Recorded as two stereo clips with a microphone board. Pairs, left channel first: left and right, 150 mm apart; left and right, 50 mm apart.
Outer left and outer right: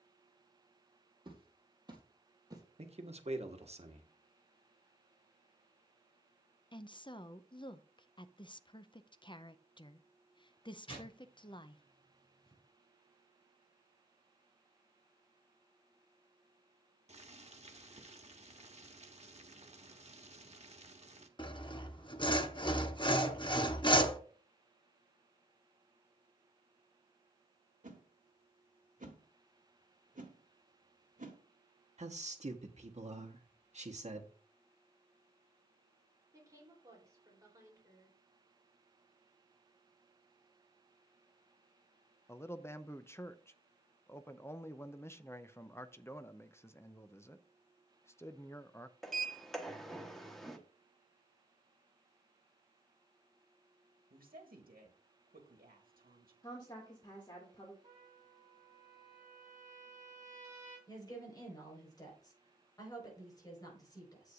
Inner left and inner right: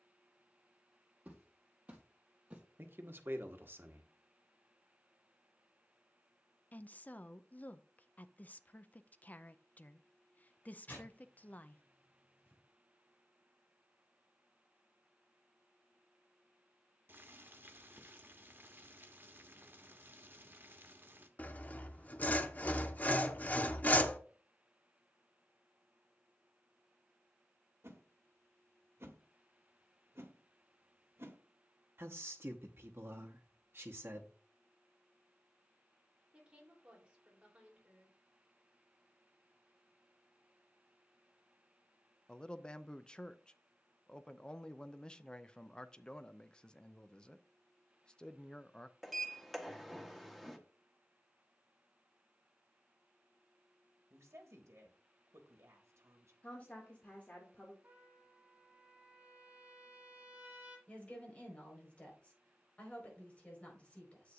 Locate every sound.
1.2 s footsteps: 30° right (ahead or behind), 2.5 m; by 2.6 s 25° right (ahead or behind), 2.0 m
2.8 s a man speaking: 45° right (ahead or behind), 1.0 m
6.7 s a woman speaking: 30° left (ahead or behind), 0.5 m
10.9 s tearing paper: 35° left (ahead or behind), 4 m
17.1 s boiling: 45° right (ahead or behind), 1.0 m
21.4 s sawing: 30° left (ahead or behind), 0.8 m
27.8 s a whoosh: 60° right (ahead or behind), 1.4 m
32.0 s a man speaking: 45° right (ahead or behind), 0.9 m
36.3 s a woman speaking: 25° right (ahead or behind), 3 m
42.3 s a man speaking: 15° left (ahead or behind), 0.5 m
49.0 s a sliding door: centre (ahead or behind), 1.1 m
54.1 s a woman speaking: 70° right (ahead or behind), 1.4 m
56.4 s a woman speaking: 30° left (ahead or behind), 1.9 m
57.8 s a trumpet: 25° right (ahead or behind), 3.5 m
60.9 s a woman speaking: 25° left (ahead or behind), 4.5 m